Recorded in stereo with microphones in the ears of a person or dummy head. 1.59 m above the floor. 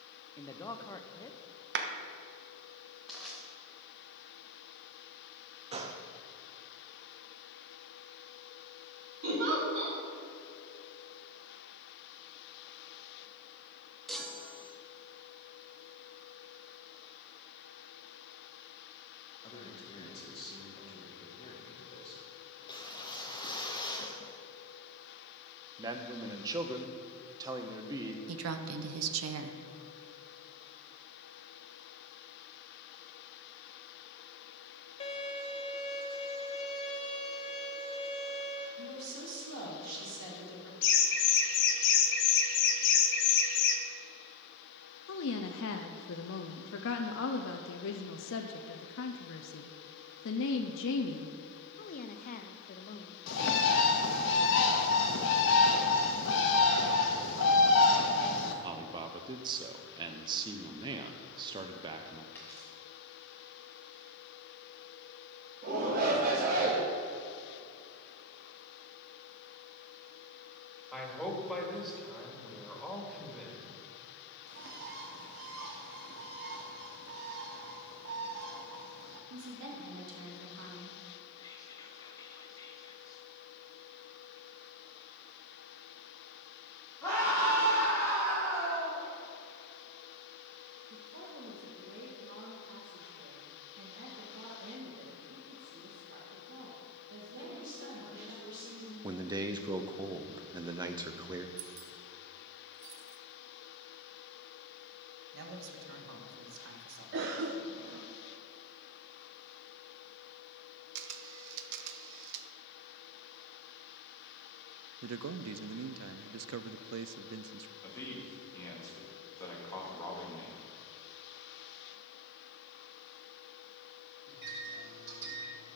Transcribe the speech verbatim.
In the dog heart pit, other experiences seem utterly compared to this. Men, women, and children telling their bead. He dropped into his chair. You're so slow, she said. Pollyanna had, for the moment, forgotten all about the original subject of the controversy. The name Jamie. Pollyanna had, for the moment. Alibaba did so, and seeing a man started backing up. I hope by this time we are all convinced. Missus Benton returned from home. The portal was a great long passageway, and at the far end of it, you could see a scarlet wall. As they were somehow into season. When the days grow cold and the nights are clear. Now let us return home for this time of supper. The de Gormandys, in the meantime, discovered the place of Vincent's. A thief, he answered, that I caught robbing me.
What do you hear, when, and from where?
0.4 s a man speaking: 20° left (ahead or behind), 0.6 m
1.8 s a clap: 65° right (ahead or behind), 1.1 m
3.1 s crushing: centre (ahead or behind), 1.9 m
5.7 s a gunshot: 30° right (ahead or behind), 0.7 m
9.2 s a giggle: 80° right, 4 m
14.1 s a chime: 5° left (ahead or behind), 0.6 m
19.4 s a man speaking: 30° left (ahead or behind), 2 m
22.6 s a whoosh: 25° left (ahead or behind), 0.7 m
25.8 s a man speaking: 20° right (ahead or behind), 0.9 m
28.3 s a woman speaking: 85° right, 0.8 m
35.0 s a violin: 30° left (ahead or behind), 1.1 m
38.8 s a woman speaking: 85° right, 3.5 m
40.8 s laughter: 70° left (ahead or behind), 1.3 m
45.1 s a woman speaking: 70° left (ahead or behind), 0.7 m
51.8 s a woman speaking: 50° left (ahead or behind), 0.7 m
53.3 s a bird: 65° left (ahead or behind), 1.3 m
58.6 s a man speaking: 25° right (ahead or behind), 0.6 m
62.4 s a dropped coin: 10° left (ahead or behind), 2.5 m
65.6 s a shout: 55° right (ahead or behind), 1.8 m
70.9 s a man speaking: centre (ahead or behind), 2 m
74.5 s a bird: 55° right (ahead or behind), 1.7 m
79.3 s a woman speaking: 75° right (ahead or behind), 2.5 m
81.4 s whispering: 15° left (ahead or behind), 1.8 m
87.0 s a scream: 15° left (ahead or behind), 4.5 m
90.9 s a woman speaking: 75° right (ahead or behind), 1.9 m
97.4 s a woman speaking: 20° right (ahead or behind), 3 m
99.0 s a man speaking: 15° right (ahead or behind), 0.7 m
101.6 s keys jangling: 40° right (ahead or behind), 1.0 m
105.3 s a man speaking: 75° right (ahead or behind), 1.4 m
107.1 s a cough: 65° right (ahead or behind), 0.7 m
111.0 s a camera shutter: 65° right (ahead or behind), 0.9 m
115.0 s a man speaking: 80° right, 0.6 m
117.8 s a man speaking: 15° left (ahead or behind), 2 m
124.3 s a microwave: 60° right (ahead or behind), 3.5 m